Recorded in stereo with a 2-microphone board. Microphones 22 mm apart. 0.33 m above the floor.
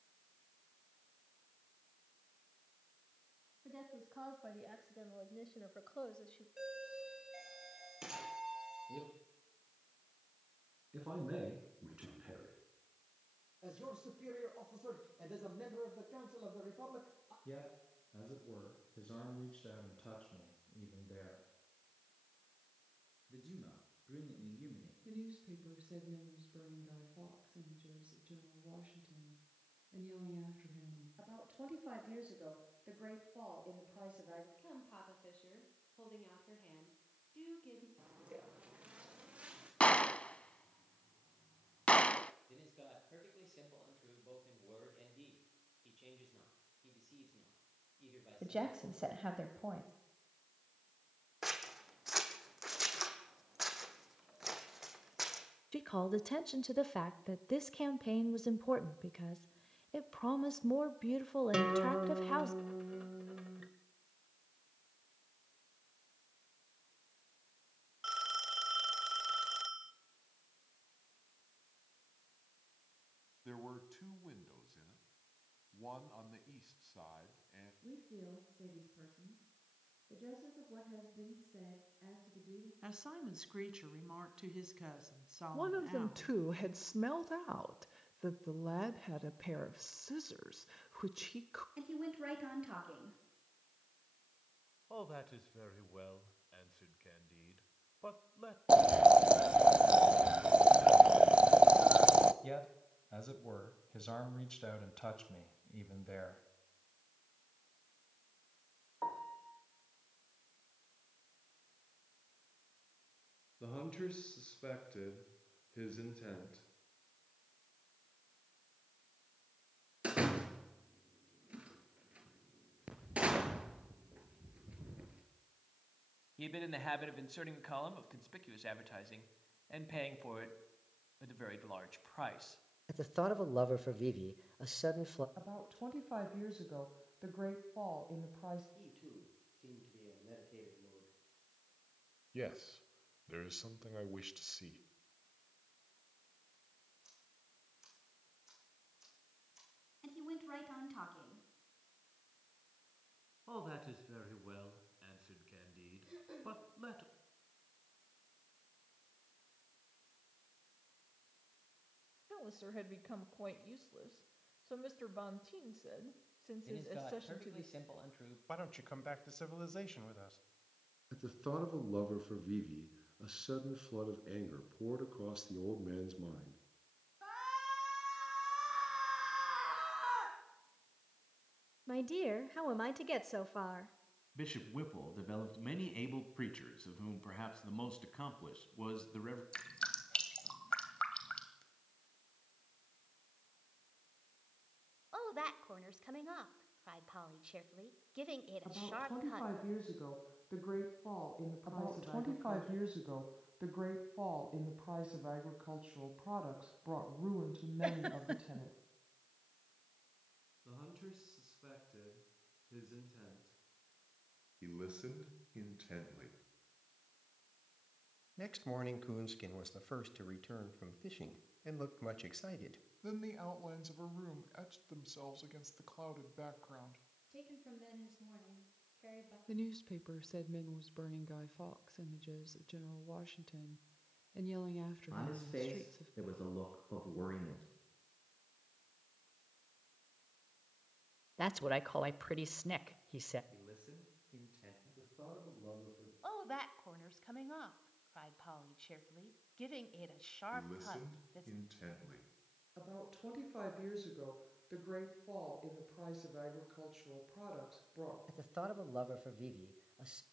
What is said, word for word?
Her death was caused by the accidental ignition of her clothes as she... If I may, returned Harry. As your superior officer and as a member of the Council of the Republic... I... Yet, as it were, his arm reached out and touched me, even there. Did you not brilliantly illuminate? The newspaper said men was burning Guy Fawkes images of General Washington and yelling after him. About twenty-five years ago, the great fall in the price of agriculture. Come, Papa Fisher, holding out her hand. Do give me... Then is God perfectly simple and true, both in word and deed. He changes not. He deceives not. Either by... The Jackson set had their point. She called attention to the fact that this campaign was important because it promised more beautiful and attractive housing. There were two windows in it, one on the east side and... We feel, say these persons, the justice of what has been said as to the duty... As Simon Screecher remarked to his cousin, Solomon One of them, Owl, too, had smelled out that the lad had a pair of scissors, which he could... And he went right on talking. All that is very well, answered Candide, but let... Yet, as it were, his arm reached out and touched me, even there. The hunters suspected his intent. He had been in the habit of inserting a column of conspicuous advertising and paying for it at a very large price. At the thought of a lover for Vivi, a sudden flood... About twenty-five years ago, the great fall in the price... He, too, seemed to be in a meditative mood. Yes, there is something I wish to see. And he went right on talking. All that is very well, answered Candide, but let... Palliser had become quite useless, so Mister Bonteen said, since his accession to the... simple and true. Why don't you come back to civilization with us? At the thought of a lover for Vivi, a sudden flood of anger poured across the old man's mind. My dear, how am I to get so far? Bishop Whipple developed many able preachers, of whom perhaps the most accomplished was the Reverend... Oh, that corner's coming off, cried Polly cheerfully, giving it a About sharp cut. About twenty-five years ago, the great fall in the price About of twenty-five years ago, the great fall in the price of agricultural products brought ruin to many of the tenants. The hunters suspected his intent. He listened intently. Next morning, Coonskin was the first to return from fishing and looked much excited. Then the outlines of a room etched themselves against the clouded background. Taken from men this morning, carried by... The newspaper said Min was burning Guy Fawkes images of General Washington and yelling after him in the streets of... On his face, there was a look of worriment. That's what I call a pretty snick, he said. He listened intently. The thought of a lover for... Oh, that corner's coming off, cried Polly cheerfully, giving it a sharp cut. He listened intently. About twenty-five years ago, the great fall in the price of agricultural products brought... At the thought of a lover for Vivi, a...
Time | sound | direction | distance
3.6 | a woman speaking | 30° right (ahead or behind) | 3 m
6.6 | a doorbell | 20° right (ahead or behind) | 7 m
8.0 | a gunshot | 30° right (ahead or behind) | 9.5 m
10.9 | a man speaking | 55° right (ahead or behind) | 4.5 m
13.6 | a man speaking | 35° right (ahead or behind) | 7 m
17.4 | a man speaking | 50° left (ahead or behind) | 5 m
23.3 | a man speaking | 5° left (ahead or behind) | 5.5 m
25.1 | a woman speaking | 75° right (ahead or behind) | 6.5 m
31.2 | a woman speaking | 80° right | 7.5 m
34.6 | a woman speaking | 75° left (ahead or behind) | 7.5 m
38.0 | footsteps | 85° right | 6.5 m
39.8 | a gunshot | 75° left (ahead or behind) | 0.6 m
42.5 | a man speaking | 5° left (ahead or behind) | 8.5 m
48.4 | a woman speaking | 35° right (ahead or behind) | 1.6 m
51.4 | scissors | 10° right (ahead or behind) | 2.5 m
55.7 | a woman speaking | 20° left (ahead or behind) | 0.9 m
61.5 | a guitar | 30° right (ahead or behind) | 1.3 m
68.0 | a phone ringing | 25° right (ahead or behind) | 0.9 m
73.5 | a man speaking | centre (ahead or behind) | 2 m
77.8 | a woman speaking | 20° right (ahead or behind) | 4.5 m
82.8 | a woman speaking | 35° right (ahead or behind) | 2.5 m
85.5 | a woman speaking | 10° right (ahead or behind) | 0.8 m
91.8 | a woman speaking | 55° right (ahead or behind) | 6 m
94.9 | a man speaking | 20° left (ahead or behind) | 1.5 m
98.7 | boiling | 60° right (ahead or behind) | 0.8 m
102.4 | a man speaking | 25° left (ahead or behind) | 1.9 m
109.0 | a piano | 90° left | 4.5 m
113.6 | a man speaking | 55° left (ahead or behind) | 5 m
120.0 | a door slam | 70° right (ahead or behind) | 4 m
126.4 | a man speaking | 10° left (ahead or behind) | 1.9 m
132.9 | a man speaking | 15° right (ahead or behind) | 1.0 m
135.4 | a woman speaking | 35° right (ahead or behind) | 1.9 m
138.8 | a man speaking | 10° right (ahead or behind) | 8.5 m
142.3 | a man speaking | 15° right (ahead or behind) | 1.5 m
147.1 | ticking | 20° right (ahead or behind) | 9.5 m
150.0 | a woman speaking | 5° left (ahead or behind) | 3.5 m
153.5 | a man speaking | 40° right (ahead or behind) | 4 m
156.0 | throat clearing | 35° right (ahead or behind) | 7 m
162.3 | a woman speaking | 15° right (ahead or behind) | 1.1 m
166.7 | a man speaking | 40° left (ahead or behind) | 1.6 m
168.5 | a man speaking | 25° left (ahead or behind) | 1.5 m
171.1 | a man speaking | 25° right (ahead or behind) | 3 m
177.2 | a shout | 20° right (ahead or behind) | 3 m
181.9 | a woman speaking | 10° left (ahead or behind) | 0.9 m
184.3 | a man speaking | 45° left (ahead or behind) | 2 m
189.5 | dripping | 50° left (ahead or behind) | 2 m
195.1 | a woman speaking | 40° right (ahead or behind) | 1.3 m
198.7 | a woman speaking | 70° left (ahead or behind) | 3 m
201.7 | a woman speaking | 55° right (ahead or behind) | 2 m
207.8 | a giggle | 45° right (ahead or behind) | 0.9 m
210.7 | a man speaking | 20° right (ahead or behind) | 4 m
214.6 | a man speaking | 50° right (ahead or behind) | 5 m
218.4 | a man speaking | 20° left (ahead or behind) | 1.5 m
223.0 | a woman speaking | 10° right (ahead or behind) | 1.6 m
227.3 | a woman speaking | 20° right (ahead or behind) | 7.5 m
229.5 | a woman speaking | 20° left (ahead or behind) | 0.8 m
235.1 | a man speaking | 75° left (ahead or behind) | 3.5 m
241.4 | a man speaking | 5° right (ahead or behind) | 0.9 m
243.5 | a man speaking | 75° right (ahead or behind) | 6.5 m
244.8 | a man speaking | 5° right (ahead or behind) | 10 m
246.2 | a woman speaking | 30° left (ahead or behind) | 1.5 m
250.5 | a man speaking | 5° right (ahead or behind) | 5.5 m
252.8 | a woman speaking | 15° right (ahead or behind) | 6.5 m
258.3 | a man speaking | 45° right (ahead or behind) | 1.6 m